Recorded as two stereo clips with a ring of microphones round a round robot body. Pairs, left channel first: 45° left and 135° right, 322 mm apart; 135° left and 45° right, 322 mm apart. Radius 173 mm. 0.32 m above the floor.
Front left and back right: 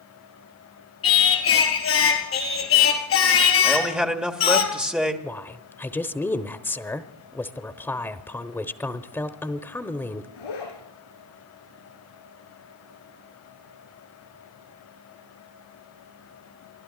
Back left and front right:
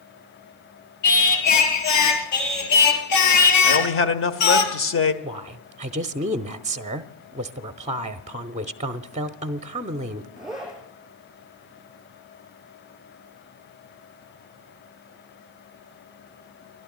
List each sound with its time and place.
1.0 s singing: 95° left, 3 m
3.6 s a man speaking: 140° left, 1.5 m
5.2 s a woman speaking: 25° right, 0.8 m
10.4 s a zipper: 45° left, 4.5 m